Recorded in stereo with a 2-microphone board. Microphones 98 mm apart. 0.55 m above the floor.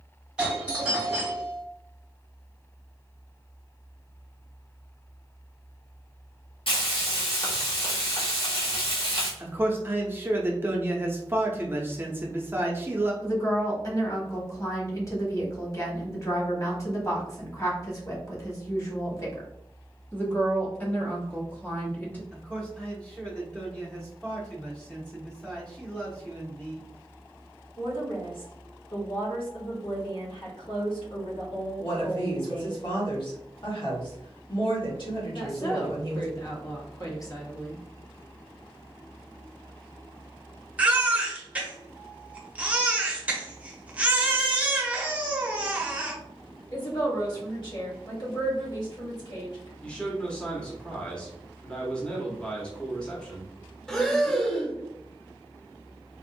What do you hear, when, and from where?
0.4 s a doorbell: 10° right (ahead or behind), 1.2 m
6.7 s frying: 65° left (ahead or behind), 1.3 m
9.4 s a man speaking: 25° right (ahead or behind), 0.7 m
13.2 s a woman speaking: 35° left (ahead or behind), 1.2 m
20.1 s a woman speaking: 20° left (ahead or behind), 0.9 m
22.3 s a man speaking: 10° left (ahead or behind), 1.0 m
27.8 s a woman speaking: 60° left (ahead or behind), 1.6 m
31.8 s a woman speaking: 55° left (ahead or behind), 1.5 m
35.4 s a woman speaking: 35° left (ahead or behind), 0.9 m
40.8 s a baby crying: 15° right (ahead or behind), 0.7 m
46.7 s a woman speaking: 45° left (ahead or behind), 1.4 m
49.8 s a man speaking: 10° left (ahead or behind), 0.9 m
53.9 s breathing: 5° left (ahead or behind), 0.6 m